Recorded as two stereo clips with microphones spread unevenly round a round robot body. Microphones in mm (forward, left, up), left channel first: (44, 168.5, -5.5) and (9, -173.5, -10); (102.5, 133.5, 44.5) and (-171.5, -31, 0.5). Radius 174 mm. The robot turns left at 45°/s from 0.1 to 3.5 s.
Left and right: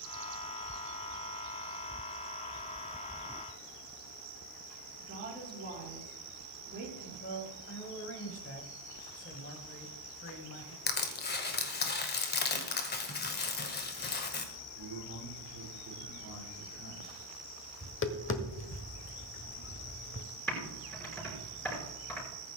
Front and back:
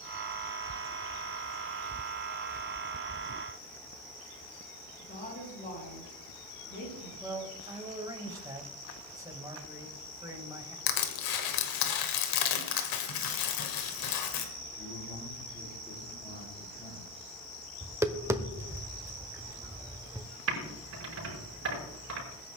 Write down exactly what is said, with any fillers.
God is wise. Wait, well, I will arrange that, said Marguerite, freeing my hand.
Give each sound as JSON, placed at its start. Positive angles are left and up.
{"t": 5.0, "sound": "a woman speaking", "azimuth_deg": -35, "distance_m": 5.0}
{"t": 7.2, "sound": "a man speaking", "azimuth_deg": 135, "distance_m": 2.5}
{"t": 10.9, "sound": "crushing", "azimuth_deg": 25, "distance_m": 1.8}
{"t": 14.8, "sound": "a man speaking", "azimuth_deg": -50, "distance_m": 9.0}
{"t": 17.8, "sound": "tapping", "azimuth_deg": 135, "distance_m": 1.3}
{"t": 20.5, "sound": "typing on a keyboard", "azimuth_deg": 170, "distance_m": 6.5}